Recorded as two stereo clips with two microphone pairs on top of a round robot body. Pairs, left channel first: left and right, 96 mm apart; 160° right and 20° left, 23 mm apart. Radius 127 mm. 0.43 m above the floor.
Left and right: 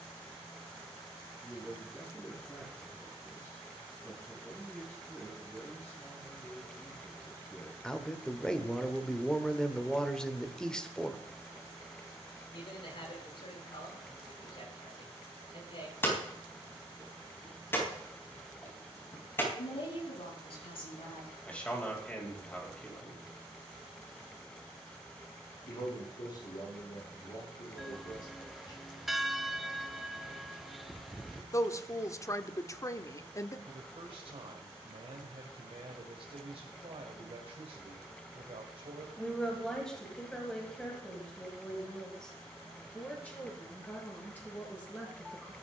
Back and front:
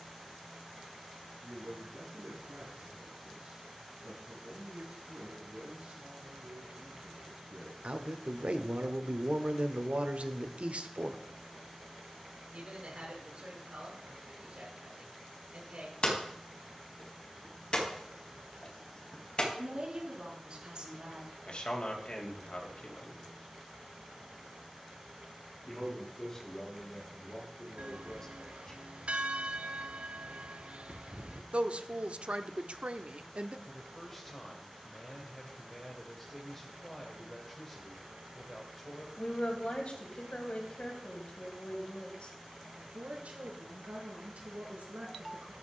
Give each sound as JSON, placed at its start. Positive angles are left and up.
{"t": 1.4, "sound": "a man speaking", "azimuth_deg": 15, "distance_m": 4.5}
{"t": 7.8, "sound": "a man speaking", "azimuth_deg": 5, "distance_m": 1.6}
{"t": 12.5, "sound": "a man speaking", "azimuth_deg": 60, "distance_m": 8.0}
{"t": 16.0, "sound": "hammering", "azimuth_deg": 160, "distance_m": 4.5}
{"t": 19.5, "sound": "a woman speaking", "azimuth_deg": 70, "distance_m": 7.5}
{"t": 21.5, "sound": "a man speaking", "azimuth_deg": 170, "distance_m": 3.5}
{"t": 25.7, "sound": "a man speaking", "azimuth_deg": 140, "distance_m": 7.5}
{"t": 27.8, "sound": "a bell", "azimuth_deg": 0, "distance_m": 1.0}
{"t": 31.5, "sound": "a woman speaking", "azimuth_deg": 40, "distance_m": 1.1}
{"t": 33.7, "sound": "a man speaking", "azimuth_deg": -85, "distance_m": 2.0}
{"t": 39.2, "sound": "a woman speaking", "azimuth_deg": 175, "distance_m": 3.5}
{"t": 42.8, "sound": "a woman speaking", "azimuth_deg": 20, "distance_m": 8.0}